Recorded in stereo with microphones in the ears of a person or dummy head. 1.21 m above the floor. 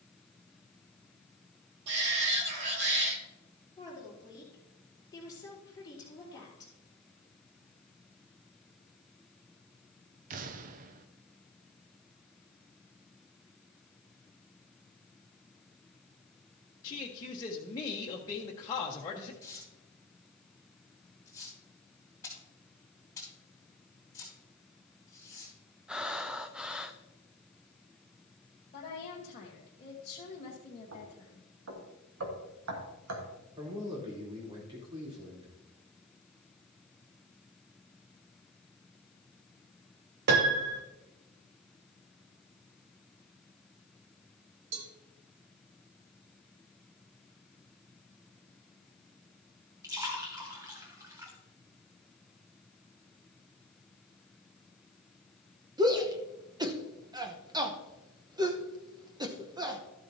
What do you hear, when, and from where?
1.9 s a shout: 65° right (ahead or behind), 2.5 m
3.8 s a woman speaking: 20° left (ahead or behind), 3.5 m
10.3 s an explosion: 45° right (ahead or behind), 0.5 m
16.8 s a man speaking: 20° left (ahead or behind), 1.1 m
19.4 s tearing paper: 20° left (ahead or behind), 4 m
25.9 s breathing: centre (ahead or behind), 0.5 m
28.7 s a woman speaking: 35° left (ahead or behind), 1.4 m
30.9 s knocking: 85° right, 1.6 m
33.6 s a man speaking: 25° right (ahead or behind), 3.5 m
40.3 s a piano: 50° right (ahead or behind), 0.9 m
44.7 s a cowbell: 85° right, 1.3 m
49.8 s a splash: 15° right (ahead or behind), 1.8 m
55.8 s a shout: 20° right (ahead or behind), 1.0 m